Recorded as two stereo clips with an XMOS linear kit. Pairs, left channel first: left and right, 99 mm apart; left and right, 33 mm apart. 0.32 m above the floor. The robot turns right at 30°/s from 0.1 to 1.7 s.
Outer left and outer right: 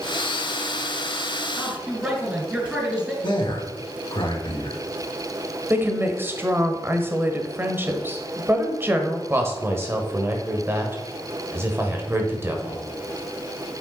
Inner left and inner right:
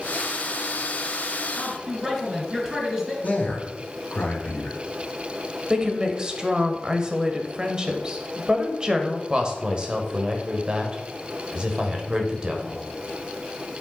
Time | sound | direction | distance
1.6 | a man speaking | 15° right (ahead or behind) | 3.5 m
3.2 | a man speaking | 50° left (ahead or behind) | 2.5 m
5.7 | a woman speaking | 20° right (ahead or behind) | 1.1 m
9.3 | a woman speaking | 25° right (ahead or behind) | 1.2 m